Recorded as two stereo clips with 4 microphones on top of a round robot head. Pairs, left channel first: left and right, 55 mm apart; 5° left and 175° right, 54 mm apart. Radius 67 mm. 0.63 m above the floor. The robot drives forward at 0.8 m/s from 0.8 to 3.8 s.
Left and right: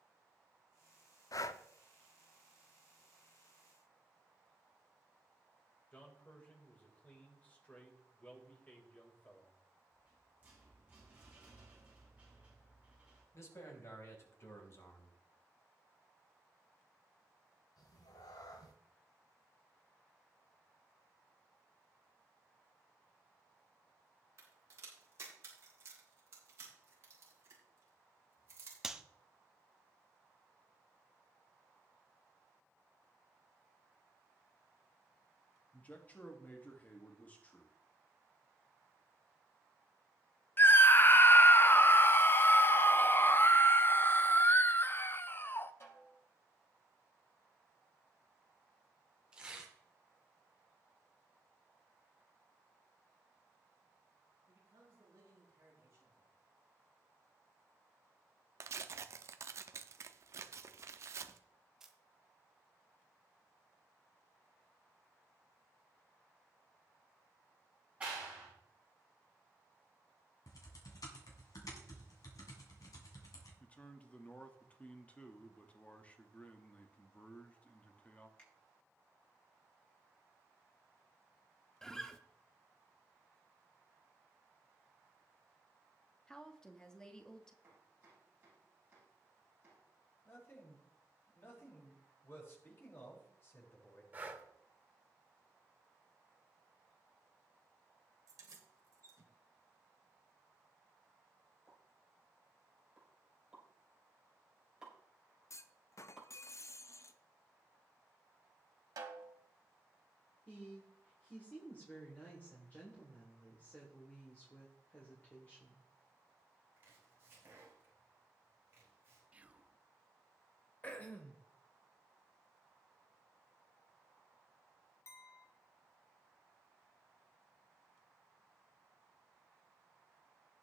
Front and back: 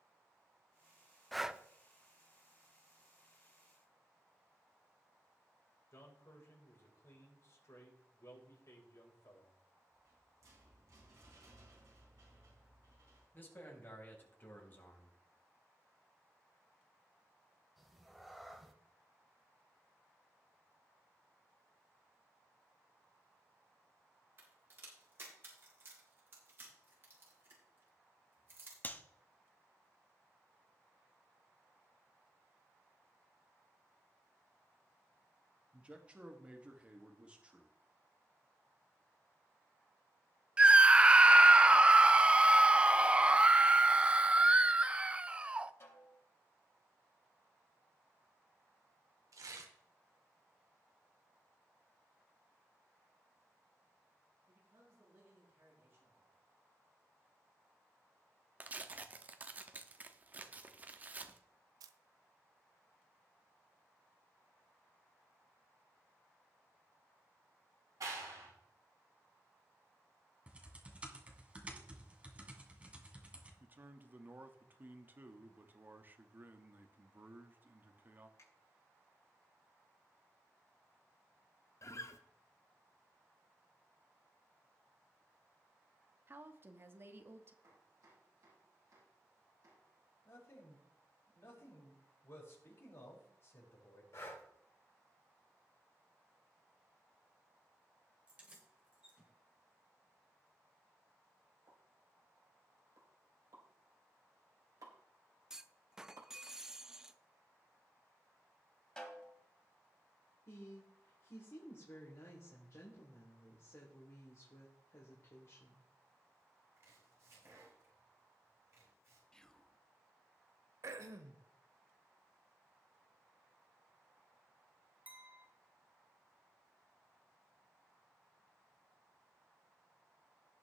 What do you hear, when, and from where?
1.3 s breathing: 90° left, 0.6 m; by 1.6 s 115° left, 0.6 m
5.9 s a man speaking: 30° left, 3.5 m
9.9 s a rattle: 160° right, 4 m
13.3 s a man speaking: 55° left, 3.5 m
17.8 s a cat meowing: 95° left, 1.4 m
24.4 s a crack: 130° right, 3.5 m
28.8 s a clap: 15° right, 1.0 m
35.7 s a man speaking: 130° left, 1.5 m
40.6 s a scream: 120° left, 0.7 m
45.8 s a snare drum: 45° left, 5.5 m
49.3 s tearing paper: 165° right, 1.5 m
54.5 s a man speaking: 135° right, 7 m
58.6 s tearing paper: 115° right, 0.8 m
61.8 s a camera shutter: 175° right, 0.6 m
68.0 s a clap: 160° right, 6 m
70.5 s typing on a keyboard: 120° left, 2 m
73.6 s a man speaking: 145° left, 1.2 m
78.4 s a finger snap: 25° left, 4 m
81.8 s a guitar: 10° left, 1.0 m
86.3 s a woman speaking: 165° left, 1.1 m
87.6 s chopping: 150° right, 6.5 m
90.2 s a man speaking: 45° left, 5.5 m
94.1 s breathing: 35° right, 2.5 m
98.3 s keys jangling: 105° right, 2.5 m
101.7 s a pop: 165° right, 3 m
105.5 s a clunk: 105° left, 0.6 m
109.0 s a snare drum: 70° right, 1.7 m
110.5 s a woman speaking: 30° left, 2.5 m
116.8 s chopping: 140° right, 4.5 m
119.3 s whispering: 55° right, 0.6 m
120.8 s throat clearing: 155° left, 0.9 m
125.1 s a clink: 130° left, 1.6 m